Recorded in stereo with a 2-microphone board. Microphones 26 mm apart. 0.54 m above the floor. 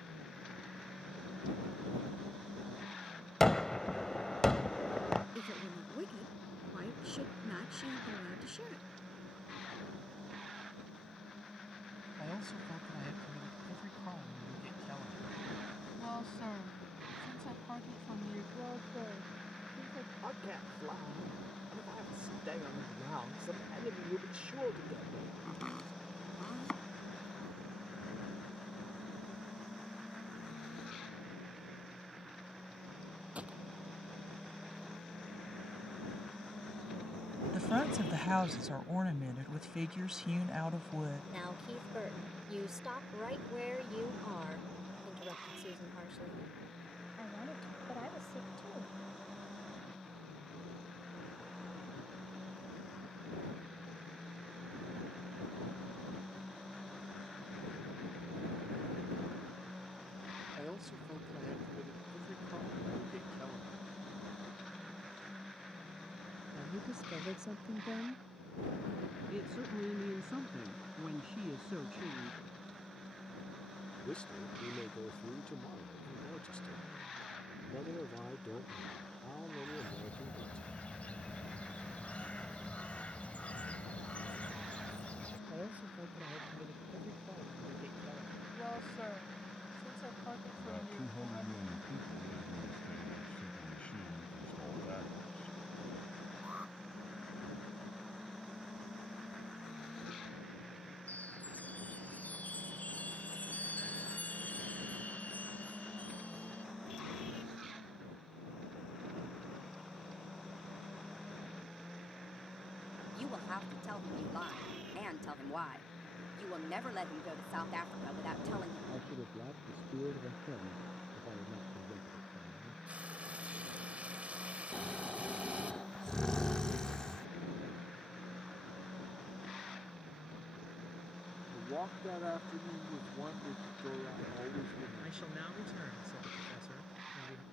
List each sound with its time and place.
3.4 s a gunshot: 20° left (ahead or behind)
5.3 s a woman speaking: 20° right (ahead or behind)
12.2 s a man speaking: 15° left (ahead or behind)
16.0 s a woman speaking: 20° left (ahead or behind)
18.5 s a woman speaking: 70° right (ahead or behind)
20.2 s a man speaking: 55° right (ahead or behind)
25.4 s chopping: 25° left (ahead or behind)
33.4 s a gunshot: 55° right (ahead or behind)
37.5 s a woman speaking: 25° right (ahead or behind)
41.3 s a woman speaking: 20° right (ahead or behind)
47.2 s a woman speaking: 15° left (ahead or behind)
60.5 s a man speaking: 10° right (ahead or behind)
66.5 s a woman speaking: 30° right (ahead or behind)
69.3 s a woman speaking: 25° right (ahead or behind)
74.0 s a man speaking: 45° left (ahead or behind)
79.7 s a bird: 55° left (ahead or behind)
85.5 s a man speaking: 65° right (ahead or behind)
88.5 s a woman speaking: 25° left (ahead or behind)
90.6 s a man speaking: 45° left (ahead or behind)
96.4 s an alarm: 65° right (ahead or behind)
101.1 s a chime: 90° left
113.1 s a woman speaking: 10° left (ahead or behind)
118.9 s a man speaking: 85° right
122.9 s frying: 60° right (ahead or behind)
124.7 s snoring: 25° left (ahead or behind)
131.5 s a man speaking: 35° right (ahead or behind)
135.0 s a man speaking: 35° right (ahead or behind)